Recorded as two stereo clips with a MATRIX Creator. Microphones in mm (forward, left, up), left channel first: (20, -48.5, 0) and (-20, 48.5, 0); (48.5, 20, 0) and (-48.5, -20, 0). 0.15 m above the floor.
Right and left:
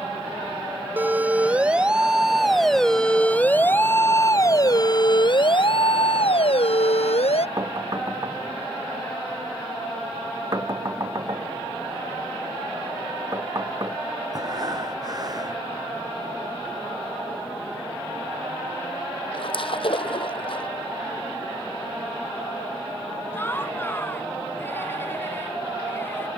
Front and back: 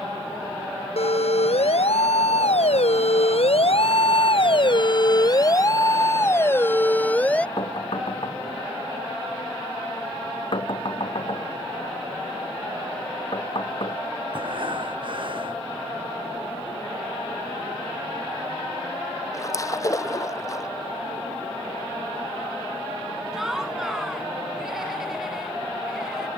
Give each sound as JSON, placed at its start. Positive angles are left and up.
{"t": 1.0, "sound": "a siren", "azimuth_deg": 40}
{"t": 7.6, "sound": "knocking", "azimuth_deg": 60}
{"t": 14.3, "sound": "breathing", "azimuth_deg": 165}
{"t": 19.3, "sound": "a splash", "azimuth_deg": -35}
{"t": 23.3, "sound": "laughter", "azimuth_deg": -80}